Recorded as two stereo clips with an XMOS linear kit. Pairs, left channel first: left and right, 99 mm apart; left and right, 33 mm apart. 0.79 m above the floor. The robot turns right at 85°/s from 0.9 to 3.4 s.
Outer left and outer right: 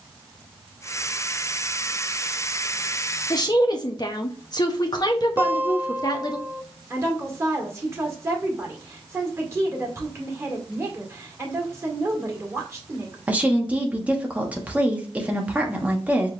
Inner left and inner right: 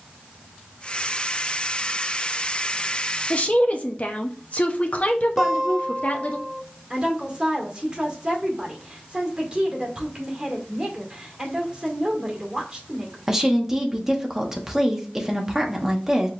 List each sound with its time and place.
3.3 s a woman speaking: 35° left (ahead or behind), 0.7 m; by 6.4 s 40° left (ahead or behind), 0.7 m
5.4 s a guitar: 15° right (ahead or behind), 0.8 m
6.9 s a woman speaking: 25° right (ahead or behind), 1.9 m
13.3 s a woman speaking: 15° right (ahead or behind), 1.0 m